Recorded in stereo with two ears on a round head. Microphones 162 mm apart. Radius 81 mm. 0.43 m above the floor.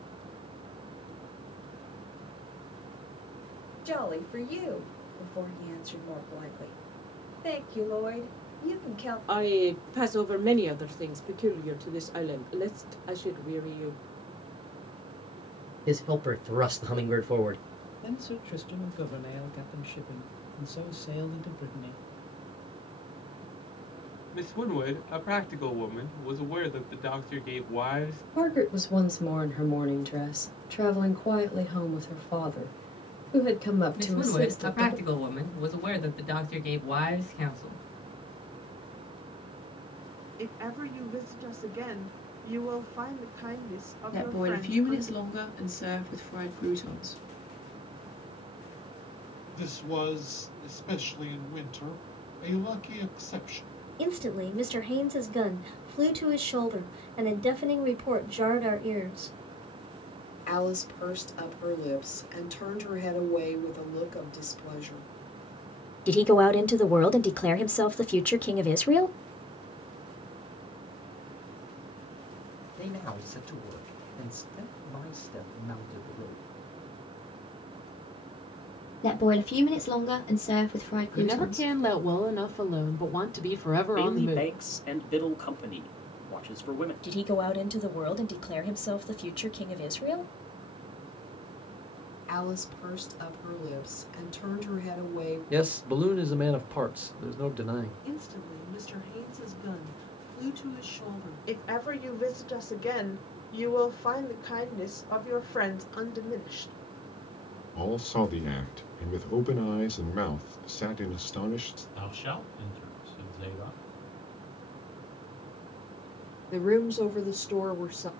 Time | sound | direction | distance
3.9 | a woman speaking | 10° left (ahead or behind) | 1.8 m
9.3 | a woman speaking | 20° right (ahead or behind) | 0.8 m
15.9 | a man speaking | 25° right (ahead or behind) | 1.5 m
18.0 | a man speaking | 30° left (ahead or behind) | 1.5 m
24.3 | a man speaking | 50° left (ahead or behind) | 1.2 m
28.4 | a woman speaking | 25° left (ahead or behind) | 2.5 m
34.0 | a man speaking | 50° left (ahead or behind) | 2 m
40.4 | a woman speaking | 15° right (ahead or behind) | 1.1 m
44.1 | a woman speaking | 50° left (ahead or behind) | 3 m
49.5 | a man speaking | 40° left (ahead or behind) | 2.5 m
54.0 | a woman speaking | 30° right (ahead or behind) | 1.1 m
60.5 | a woman speaking | 45° left (ahead or behind) | 2 m
66.1 | a woman speaking | 10° left (ahead or behind) | 0.7 m
72.8 | a man speaking | 10° left (ahead or behind) | 1.9 m
79.0 | a woman speaking | 35° left (ahead or behind) | 1.2 m
81.1 | a woman speaking | 15° left (ahead or behind) | 1.2 m
84.0 | a woman speaking | 45° left (ahead or behind) | 1.7 m
87.0 | a woman speaking | 30° left (ahead or behind) | 1.2 m
92.3 | a woman speaking | 50° left (ahead or behind) | 3 m
95.5 | a man speaking | 10° right (ahead or behind) | 0.8 m
98.0 | a woman speaking | 35° left (ahead or behind) | 2.5 m
101.5 | a woman speaking | 25° left (ahead or behind) | 1.7 m
107.8 | a man speaking | 30° left (ahead or behind) | 1.3 m
112.0 | a man speaking | 40° left (ahead or behind) | 3 m
116.5 | a woman speaking | 10° left (ahead or behind) | 0.8 m